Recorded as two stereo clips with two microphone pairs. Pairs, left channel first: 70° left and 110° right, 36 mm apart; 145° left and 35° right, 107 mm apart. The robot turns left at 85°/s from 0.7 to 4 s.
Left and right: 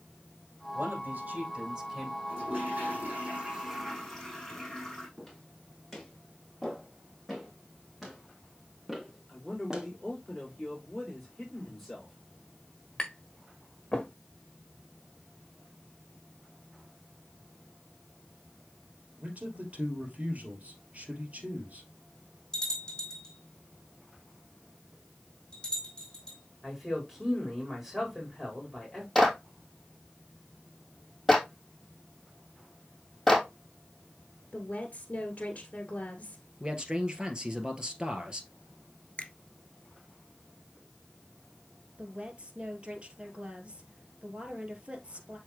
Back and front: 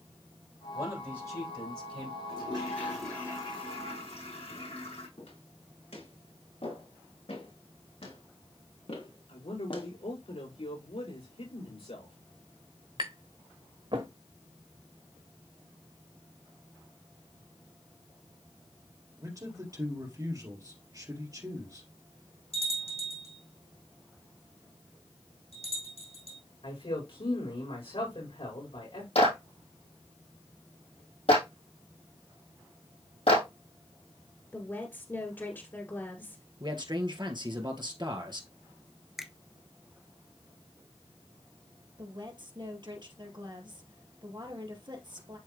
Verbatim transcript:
One of these chieftains came... I wonder where the old Pinocchio of wood has hidden himself. Which of the two refusals should he choose? I feel keenly myself impelled by effort. The wet snow drenched their gloves. We had strange fancies about the stars. The wet snow drenched their gloves. The water underfoot splashed.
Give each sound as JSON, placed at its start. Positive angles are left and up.
{"t": 0.7, "sound": "a man speaking", "azimuth_deg": -100, "distance_m": 3.5}
{"t": 2.3, "sound": "a toilet flushing", "azimuth_deg": -65, "distance_m": 7.0}
{"t": 5.2, "sound": "footsteps", "azimuth_deg": 155, "distance_m": 6.0}
{"t": 9.3, "sound": "a man speaking", "azimuth_deg": 160, "distance_m": 6.5}
{"t": 13.0, "sound": "tapping", "azimuth_deg": 0, "distance_m": 1.8}
{"t": 19.2, "sound": "a man speaking", "azimuth_deg": -80, "distance_m": 3.0}
{"t": 22.5, "sound": "a bell", "azimuth_deg": 140, "distance_m": 5.0}
{"t": 26.6, "sound": "a man speaking", "azimuth_deg": 170, "distance_m": 5.0}
{"t": 29.1, "sound": "a clap", "azimuth_deg": 155, "distance_m": 3.0}
{"t": 34.5, "sound": "a woman speaking", "azimuth_deg": 90, "distance_m": 1.6}
{"t": 36.6, "sound": "a man speaking", "azimuth_deg": -50, "distance_m": 1.7}
{"t": 39.2, "sound": "a finger snap", "azimuth_deg": 50, "distance_m": 1.3}
{"t": 42.0, "sound": "a woman speaking", "azimuth_deg": -60, "distance_m": 2.0}